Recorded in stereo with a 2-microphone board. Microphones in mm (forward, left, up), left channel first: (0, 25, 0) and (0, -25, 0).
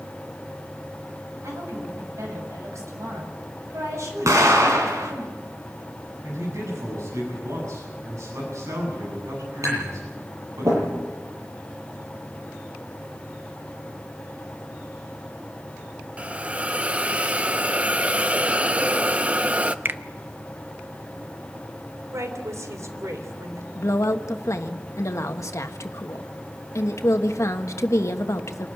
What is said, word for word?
I hope you will get better by looks tomorrow, for I assure you and he did fall asleep at once, and slept soundly without dreams. But great was his grief when blow out the flame and allow the staff to cool, and it will be found to be of about the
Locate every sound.
1.4 s a woman speaking: 70° right (ahead or behind), 7.5 m
4.3 s an explosion: 80° right, 4 m
6.2 s a man speaking: 70° right (ahead or behind), 8 m
9.6 s tapping: 80° right, 9.5 m
16.2 s a hiss: 25° right (ahead or behind), 0.6 m
19.9 s a finger snap: 40° right (ahead or behind), 0.7 m
22.1 s a woman speaking: 75° right (ahead or behind), 3 m
23.8 s a woman speaking: 70° left (ahead or behind), 1.3 m